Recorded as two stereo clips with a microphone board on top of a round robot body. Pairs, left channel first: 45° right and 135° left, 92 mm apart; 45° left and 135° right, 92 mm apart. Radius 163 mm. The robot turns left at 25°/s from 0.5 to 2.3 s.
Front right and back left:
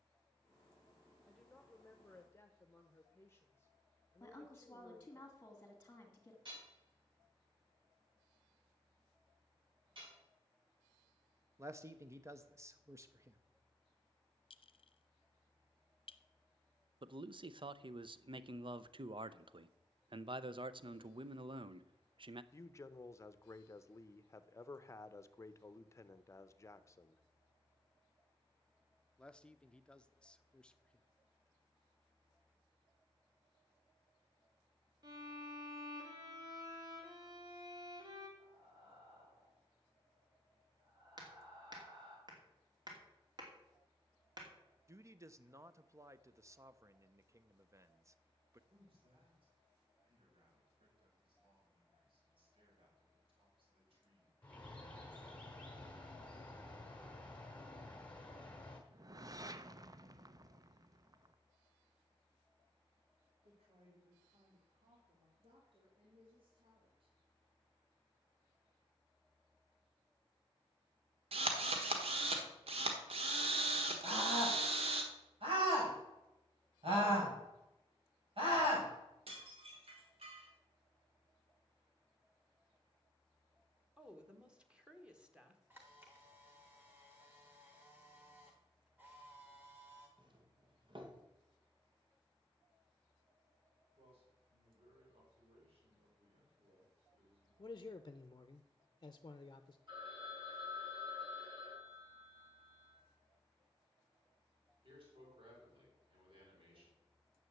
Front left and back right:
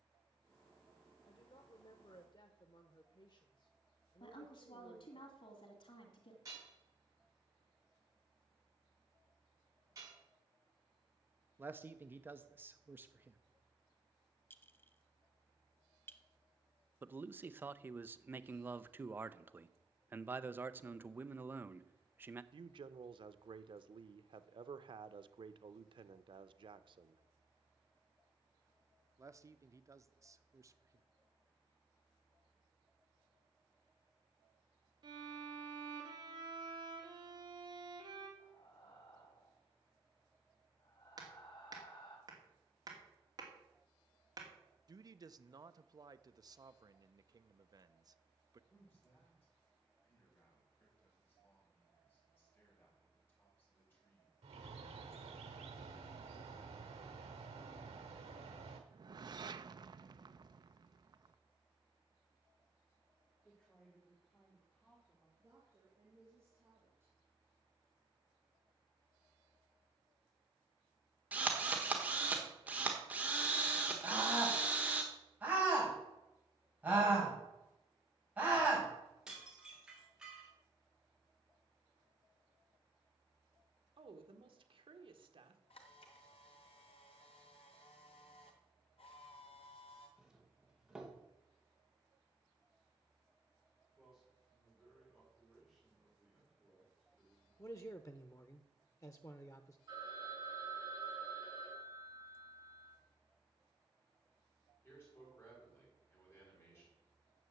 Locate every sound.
1.2 s a woman speaking: 40° left, 1.1 m; by 5.2 s 15° left, 1.1 m
4.2 s a woman speaking: 25° left, 2 m
6.5 s hammering: 170° left, 6.5 m
11.6 s a man speaking: 170° left, 0.9 m
14.5 s a clink: 20° right, 0.8 m
17.0 s a man speaking: 155° left, 0.6 m
22.5 s a man speaking: 105° right, 0.7 m
29.2 s a man speaking: 115° right, 0.8 m
35.0 s a violin: 175° right, 2 m
38.4 s breathing: 90° left, 2.5 m
41.2 s hammering: straight behind, 2.5 m
44.9 s a man speaking: 175° right, 0.8 m
48.7 s a man speaking: 110° left, 5.5 m
54.4 s a bird: 120° right, 1.0 m
58.9 s a whoosh: 175° right, 0.7 m
63.4 s a woman speaking: 125° left, 2.5 m
65.4 s a woman speaking: 160° left, 2.5 m
71.3 s a drill: 150° left, 1.2 m
74.0 s a scream: 150° left, 6.5 m
79.3 s dishes clattering: 140° left, 3 m
84.0 s a woman speaking: 145° right, 1.7 m
85.7 s a camera shutter: 65° left, 1.0 m
90.2 s a doorbell: 140° left, 2.5 m
94.0 s a man speaking: 135° left, 4 m
97.6 s a man speaking: 10° right, 0.8 m
99.9 s a phone ringing: 175° left, 7.5 m
104.8 s a man speaking: 110° left, 6 m